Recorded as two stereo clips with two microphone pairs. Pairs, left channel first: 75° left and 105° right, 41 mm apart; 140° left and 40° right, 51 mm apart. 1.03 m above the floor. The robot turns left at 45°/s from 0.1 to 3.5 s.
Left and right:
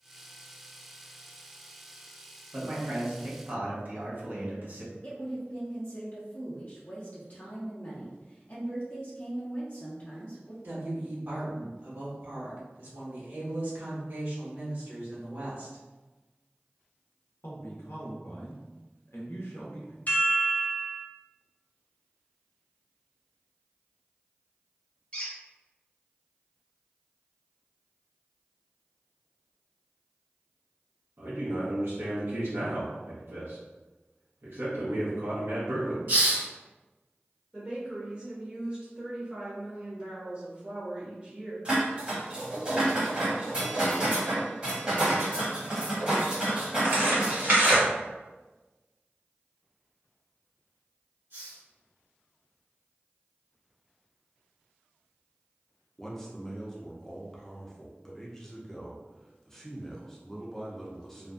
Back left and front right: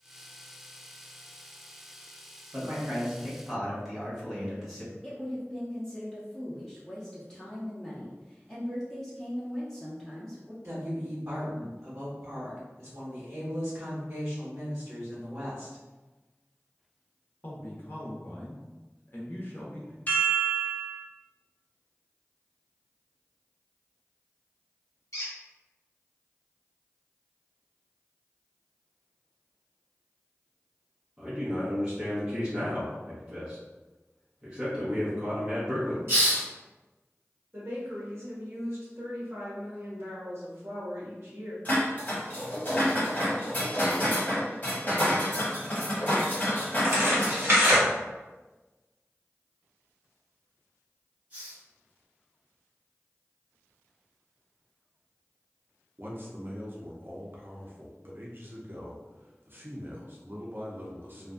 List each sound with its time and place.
2.5 s a man speaking: 85° right, 1.0 m; by 4.9 s 130° right, 1.0 m
5.0 s a woman speaking: 55° left, 0.5 m
10.6 s a woman speaking: 90° right, 1.3 m
17.4 s a man speaking: 95° left, 0.6 m
20.1 s a chime: 100° left, 0.5 m
25.1 s a squeak: 145° left, 0.9 m
31.2 s a man speaking: 115° right, 0.9 m
36.1 s a hiss: 75° right, 1.7 m
37.5 s a woman speaking: 50° right, 0.9 m
41.6 s dishes clattering: 165° right, 1.0 m
46.8 s tearing paper: 75° right, 1.5 m
51.3 s a hiss: 100° right, 1.4 m
56.0 s a man speaking: 5° right, 0.6 m